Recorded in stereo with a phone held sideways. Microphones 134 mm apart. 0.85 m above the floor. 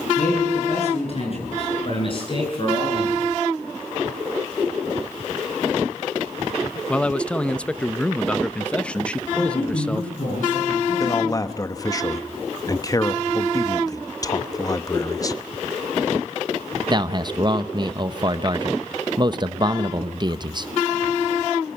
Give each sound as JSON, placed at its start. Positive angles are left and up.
{"t": 0.2, "sound": "a man speaking", "side_deg": 55, "distance_m": 8.5}
{"t": 6.9, "sound": "a man speaking", "side_deg": 10, "distance_m": 0.7}
{"t": 9.4, "sound": "a woman speaking", "side_deg": 75, "distance_m": 8.0}
{"t": 11.0, "sound": "a man speaking", "side_deg": 25, "distance_m": 1.0}
{"t": 16.9, "sound": "a man speaking", "side_deg": -35, "distance_m": 0.8}